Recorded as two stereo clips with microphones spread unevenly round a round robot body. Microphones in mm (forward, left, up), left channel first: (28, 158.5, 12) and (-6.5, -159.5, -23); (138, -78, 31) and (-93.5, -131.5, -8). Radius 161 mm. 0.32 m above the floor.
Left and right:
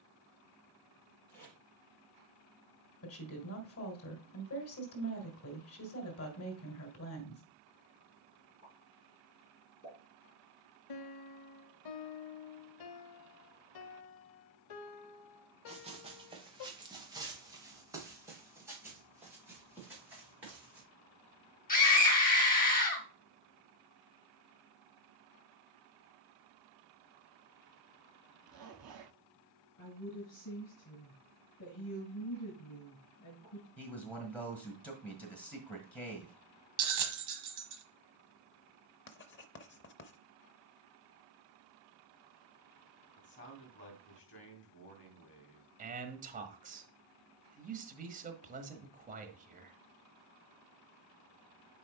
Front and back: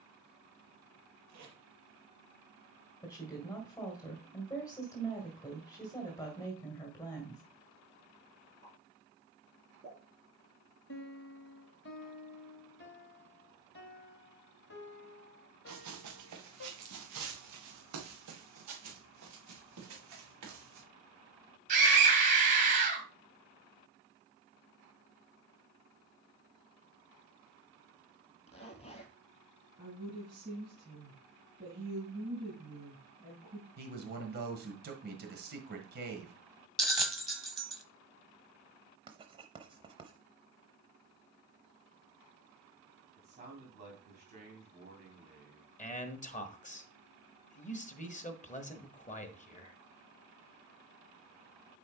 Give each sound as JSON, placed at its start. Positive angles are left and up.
{"t": 1.3, "sound": "tape being pulled", "azimuth_deg": 165, "distance_m": 5.0}
{"t": 3.0, "sound": "a woman speaking", "azimuth_deg": 95, "distance_m": 1.6}
{"t": 8.6, "sound": "a pop", "azimuth_deg": 145, "distance_m": 3.0}
{"t": 10.9, "sound": "a piano", "azimuth_deg": 70, "distance_m": 0.6}
{"t": 15.7, "sound": "running footsteps", "azimuth_deg": -170, "distance_m": 1.7}
{"t": 21.7, "sound": "a scream", "azimuth_deg": 150, "distance_m": 2.0}
{"t": 28.5, "sound": "a zipper", "azimuth_deg": -50, "distance_m": 1.9}
{"t": 29.8, "sound": "a woman speaking", "azimuth_deg": 130, "distance_m": 4.5}
{"t": 33.8, "sound": "a man speaking", "azimuth_deg": 175, "distance_m": 1.4}
{"t": 36.8, "sound": "a bell", "azimuth_deg": -80, "distance_m": 1.3}
{"t": 39.1, "sound": "writing", "azimuth_deg": 135, "distance_m": 0.5}
{"t": 43.2, "sound": "a man speaking", "azimuth_deg": 140, "distance_m": 2.5}
{"t": 45.8, "sound": "a man speaking", "azimuth_deg": -45, "distance_m": 1.3}